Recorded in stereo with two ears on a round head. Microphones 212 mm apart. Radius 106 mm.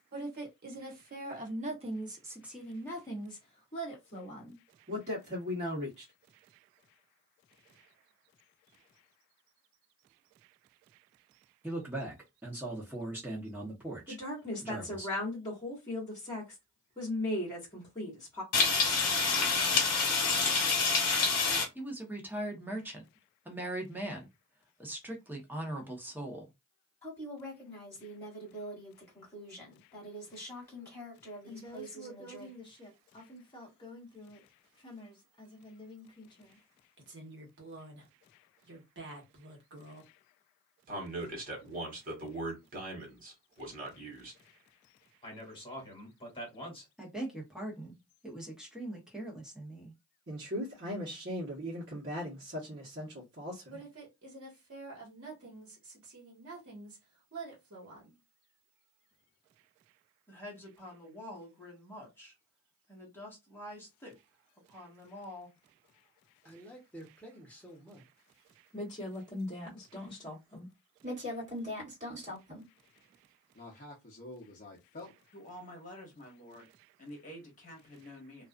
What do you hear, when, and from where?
0.1 s a woman speaking: 45° right (ahead or behind), 1.3 m; by 4.6 s 35° left (ahead or behind), 1.3 m
4.9 s a man speaking: 30° right (ahead or behind), 1.3 m
11.6 s a man speaking: 10° right (ahead or behind), 0.7 m
14.1 s a woman speaking: 15° left (ahead or behind), 1.2 m
18.5 s frying: 65° left (ahead or behind), 1.0 m
21.8 s a woman speaking: 10° right (ahead or behind), 0.7 m
27.0 s a woman speaking: 10° left (ahead or behind), 1.5 m
31.5 s a woman speaking: 20° left (ahead or behind), 0.9 m
37.0 s a woman speaking: 50° right (ahead or behind), 1.1 m
40.9 s a man speaking: 40° right (ahead or behind), 1.4 m
45.2 s a man speaking: 25° left (ahead or behind), 1.4 m
47.0 s a woman speaking: centre (ahead or behind), 1.0 m
50.3 s a man speaking: 45° right (ahead or behind), 1.0 m
53.7 s a woman speaking: 50° right (ahead or behind), 1.2 m
60.3 s a woman speaking: 10° left (ahead or behind), 1.1 m
66.5 s a man speaking: 5° left (ahead or behind), 0.8 m
68.7 s a woman speaking: 20° left (ahead or behind), 1.1 m
71.0 s a woman speaking: 35° right (ahead or behind), 1.8 m
73.5 s a man speaking: 35° left (ahead or behind), 0.7 m
75.3 s a woman speaking: 35° left (ahead or behind), 1.1 m